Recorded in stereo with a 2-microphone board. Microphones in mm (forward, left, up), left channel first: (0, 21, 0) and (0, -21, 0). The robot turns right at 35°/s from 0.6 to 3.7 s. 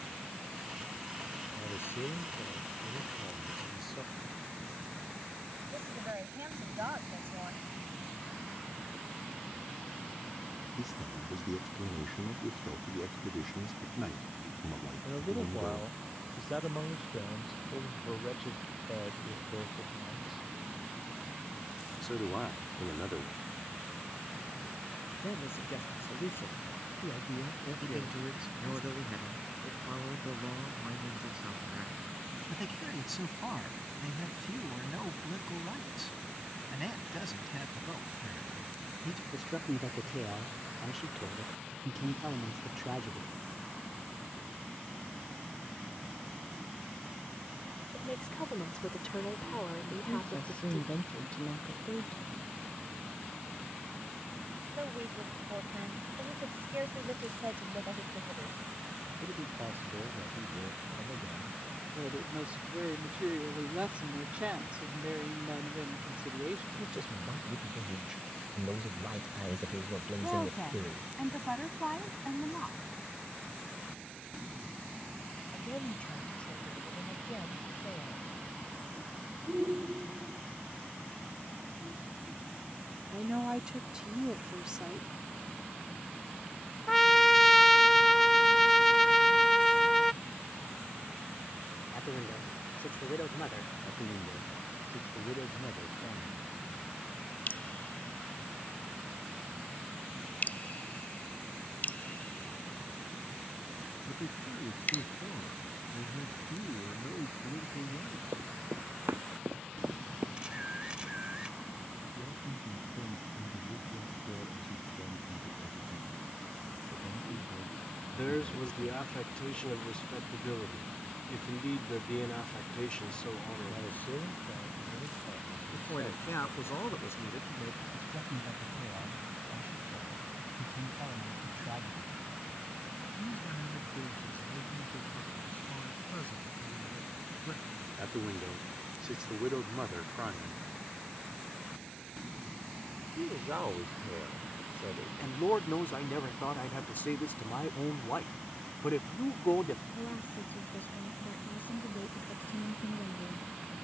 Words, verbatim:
Not as soon, but anytime. This is a very handsome dog, Miss Horn. This then was the explanation of Rifto for the expeditions at night from a light. In a little while, she sat among the stones, holding her wretched head with both her hands. So do I, in another way. Family suggested Salisum. The idea of keeping to its northerly heading, it followed the long windings of South America. But they carried so far, they had few or no political rights. An ant doesn't have the vote, apparently. He it struck me that the tale, as she told it, contained elements of tragedy. It makes covenants with eternal power in behalf of the free venture to knock a third time. So weak was Coltrane that he could scarcely lift his head to look at his visitors. Could it be possible that he would come again? But it must very materially lessen their chance of marrying men of any consideration. He was just one little image, and those bright eyes of his were blazing well, with fury. And the butterflies and the moth? Again he tried to kill David, and again he failed. I know I took to you at first sight. At the window sits the widowed mother. At the window sits the widowed mother crying. But they carried so far, they had few or no political rights. Washington plunged into this love affair as he plunged into everything else. The donkey heads... Theirs was the affectation of respectability, if indeed there be an affectation so honorable. Not a salient fact of any kind. The poetic gap was all that was needed to make... It struck me that the tale, as she told it, contained elements of tragedy. These dynamic forces made Mister Hartman's heart pleasant to the witness. At the window sits the widowed mother crying. He is always pale, said Abel. And Lord knows I never thought I'd have to say this to my own wife. But if you go to... Alas, said Sir Tristram, there has in the gate betwixt him and King Guinevere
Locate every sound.
1.6 s a man speaking: 110° left; by 4.0 s 175° right
5.7 s a woman speaking: 65° right (ahead or behind)
10.8 s a man speaking: centre (ahead or behind)
15.0 s a man speaking: centre (ahead or behind)
22.0 s a man speaking: 5° left (ahead or behind)
25.2 s a man speaking: 65° left (ahead or behind)
27.8 s a man speaking: 20° right (ahead or behind)
32.5 s a man speaking: 5° right (ahead or behind)
39.3 s a man speaking: 5° right (ahead or behind)
47.9 s a woman speaking: 20° left (ahead or behind)
49.8 s a woman speaking: 30° left (ahead or behind)
54.8 s a woman speaking: 55° right (ahead or behind)
59.2 s a man speaking: 60° right (ahead or behind)
61.9 s a woman speaking: 30° right (ahead or behind)
66.7 s a man speaking: 20° right (ahead or behind)
70.2 s a woman speaking: centre (ahead or behind)
75.5 s a woman speaking: 30° left (ahead or behind)
79.5 s a shout: 40° right (ahead or behind)
83.1 s a woman speaking: 20° right (ahead or behind)
86.9 s a trumpet: 5° left (ahead or behind)
91.9 s a man speaking: 45° left (ahead or behind)
93.8 s a man speaking: 65° left (ahead or behind)
97.5 s dripping: 40° left (ahead or behind)
104.1 s a man speaking: 55° left (ahead or behind)
108.3 s running footsteps: 65° right (ahead or behind); by 110.3 s 45° right (ahead or behind)
110.4 s a camera shutter: 25° right (ahead or behind)
112.2 s a man speaking: 10° left (ahead or behind)
118.2 s a man speaking: 25° left (ahead or behind)
123.7 s a man speaking: 40° left (ahead or behind)
125.7 s a man speaking: 75° left (ahead or behind)
127.9 s a man speaking: 60° right (ahead or behind)
133.1 s a man speaking: 40° left (ahead or behind)
138.0 s a man speaking: 20° right (ahead or behind)
143.2 s a woman speaking: 40° right (ahead or behind)
145.2 s a man speaking: 45° left (ahead or behind)
149.9 s a woman speaking: 45° left (ahead or behind)